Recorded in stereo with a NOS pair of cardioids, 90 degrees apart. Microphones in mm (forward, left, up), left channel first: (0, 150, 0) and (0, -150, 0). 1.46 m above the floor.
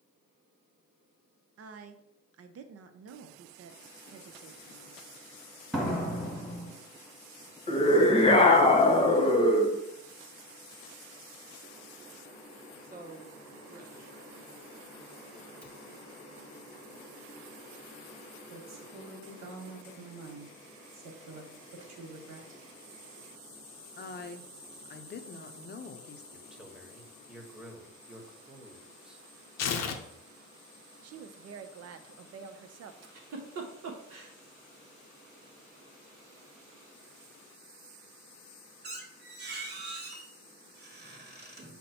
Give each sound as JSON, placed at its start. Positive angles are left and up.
{"t": 1.6, "sound": "a woman speaking", "azimuth_deg": -55, "distance_m": 0.6}
{"t": 5.7, "sound": "a door slam", "azimuth_deg": 0, "distance_m": 1.6}
{"t": 7.7, "sound": "a scream", "azimuth_deg": 20, "distance_m": 1.0}
{"t": 12.8, "sound": "a man speaking", "azimuth_deg": -30, "distance_m": 1.1}
{"t": 15.6, "sound": "a cupboard door", "azimuth_deg": 5, "distance_m": 1.0}
{"t": 18.5, "sound": "a woman speaking", "azimuth_deg": -65, "distance_m": 1.3}
{"t": 24.0, "sound": "a woman speaking", "azimuth_deg": 35, "distance_m": 0.6}
{"t": 26.3, "sound": "a man speaking", "azimuth_deg": 0, "distance_m": 1.2}
{"t": 29.6, "sound": "tearing paper", "azimuth_deg": 65, "distance_m": 0.6}
{"t": 31.0, "sound": "a woman speaking", "azimuth_deg": -60, "distance_m": 0.6}
{"t": 33.0, "sound": "a giggle", "azimuth_deg": -60, "distance_m": 0.9}
{"t": 38.8, "sound": "a squeak", "azimuth_deg": -35, "distance_m": 1.2}